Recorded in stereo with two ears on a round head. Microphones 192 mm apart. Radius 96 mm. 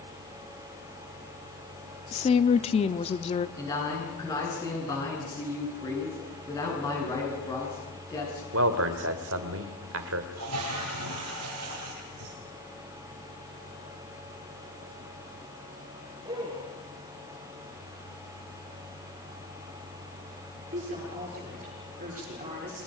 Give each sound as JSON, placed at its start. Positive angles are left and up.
{"t": 2.1, "sound": "a woman speaking", "side_deg": 30, "distance_m": 0.8}
{"t": 3.6, "sound": "a man speaking", "side_deg": 20, "distance_m": 9.5}
{"t": 8.5, "sound": "a man speaking", "side_deg": -65, "distance_m": 2.5}
{"t": 10.4, "sound": "a toilet flushing", "side_deg": -85, "distance_m": 5.0}
{"t": 16.2, "sound": "a man speaking", "side_deg": -20, "distance_m": 9.0}
{"t": 20.7, "sound": "a woman speaking", "side_deg": -35, "distance_m": 8.0}